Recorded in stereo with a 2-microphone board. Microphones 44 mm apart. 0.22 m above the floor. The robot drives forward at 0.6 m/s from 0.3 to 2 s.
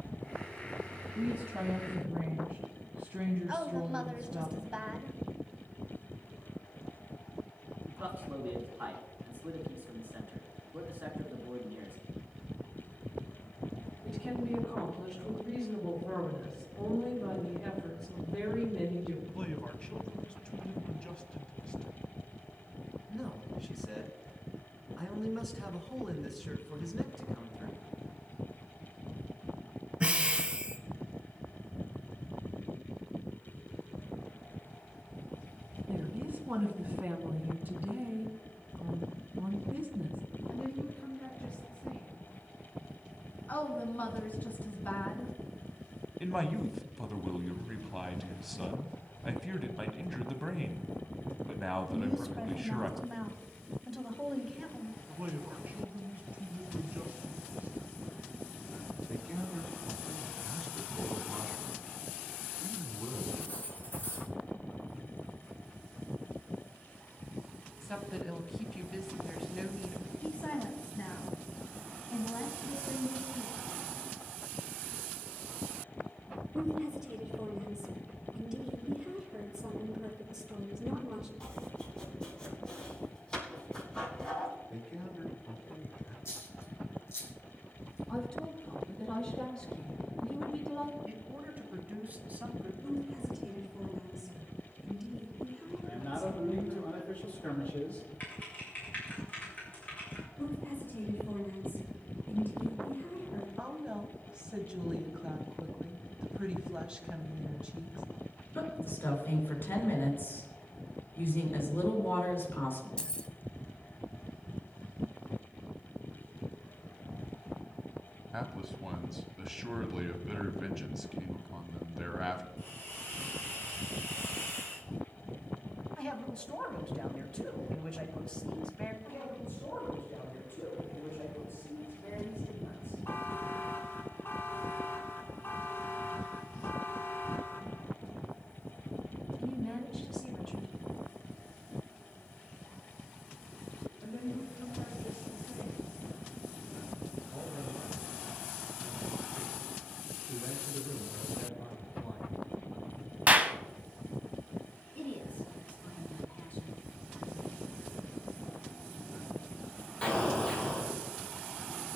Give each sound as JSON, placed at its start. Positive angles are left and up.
{"t": 1.1, "sound": "a woman speaking", "side_deg": -45, "distance_m": 1.4}
{"t": 3.5, "sound": "a woman speaking", "side_deg": -20, "distance_m": 1.1}
{"t": 7.9, "sound": "a man speaking", "side_deg": -55, "distance_m": 3.0}
{"t": 14.0, "sound": "a woman speaking", "side_deg": 15, "distance_m": 3.0}
{"t": 19.3, "sound": "a man speaking", "side_deg": 25, "distance_m": 1.1}
{"t": 23.1, "sound": "a man speaking", "side_deg": 0, "distance_m": 2.5}
{"t": 30.0, "sound": "breathing", "side_deg": -30, "distance_m": 0.8}
{"t": 35.9, "sound": "a woman speaking", "side_deg": -45, "distance_m": 2.5}
{"t": 40.5, "sound": "a woman speaking", "side_deg": 35, "distance_m": 2.5}
{"t": 43.5, "sound": "a woman speaking", "side_deg": 45, "distance_m": 2.5}
{"t": 46.2, "sound": "a man speaking", "side_deg": -5, "distance_m": 1.0}
{"t": 51.9, "sound": "a woman speaking", "side_deg": -5, "distance_m": 1.3}
{"t": 55.1, "sound": "a man speaking", "side_deg": -45, "distance_m": 2.5}
{"t": 59.1, "sound": "a man speaking", "side_deg": 5, "distance_m": 4.0}
{"t": 63.4, "sound": "cutlery clinking", "side_deg": 45, "distance_m": 6.0}
{"t": 67.8, "sound": "a woman speaking", "side_deg": 5, "distance_m": 1.3}
{"t": 70.2, "sound": "a woman speaking", "side_deg": 35, "distance_m": 1.7}
{"t": 76.5, "sound": "a woman speaking", "side_deg": -15, "distance_m": 4.5}
{"t": 81.4, "sound": "chopping", "side_deg": 25, "distance_m": 5.0}
{"t": 84.7, "sound": "a man speaking", "side_deg": 15, "distance_m": 4.5}
{"t": 86.2, "sound": "a dropped coin", "side_deg": 85, "distance_m": 3.5}
{"t": 88.1, "sound": "a woman speaking", "side_deg": 25, "distance_m": 5.5}
{"t": 91.0, "sound": "a man speaking", "side_deg": -40, "distance_m": 1.5}
{"t": 92.8, "sound": "a woman speaking", "side_deg": -10, "distance_m": 5.0}
{"t": 95.8, "sound": "a man speaking", "side_deg": 45, "distance_m": 5.5}
{"t": 98.2, "sound": "typing on a keyboard", "side_deg": 40, "distance_m": 5.5}
{"t": 100.4, "sound": "a woman speaking", "side_deg": 55, "distance_m": 4.5}
{"t": 103.6, "sound": "a woman speaking", "side_deg": -25, "distance_m": 1.2}
{"t": 108.5, "sound": "a woman speaking", "side_deg": 65, "distance_m": 4.0}
{"t": 113.0, "sound": "keys jangling", "side_deg": 25, "distance_m": 0.7}
{"t": 118.3, "sound": "a man speaking", "side_deg": -10, "distance_m": 1.0}
{"t": 122.6, "sound": "a hiss", "side_deg": 70, "distance_m": 3.0}
{"t": 126.0, "sound": "a man speaking", "side_deg": 25, "distance_m": 1.5}
{"t": 129.0, "sound": "a man speaking", "side_deg": 65, "distance_m": 6.0}
{"t": 133.1, "sound": "a buzzer", "side_deg": 65, "distance_m": 1.3}
{"t": 139.4, "sound": "a woman speaking", "side_deg": 10, "distance_m": 1.3}
{"t": 144.0, "sound": "a woman speaking", "side_deg": 80, "distance_m": 5.0}
{"t": 147.3, "sound": "a man speaking", "side_deg": 45, "distance_m": 4.0}
{"t": 153.3, "sound": "a clap", "side_deg": -35, "distance_m": 0.9}
{"t": 154.9, "sound": "a woman speaking", "side_deg": 45, "distance_m": 2.5}
{"t": 160.0, "sound": "an explosion", "side_deg": 25, "distance_m": 3.5}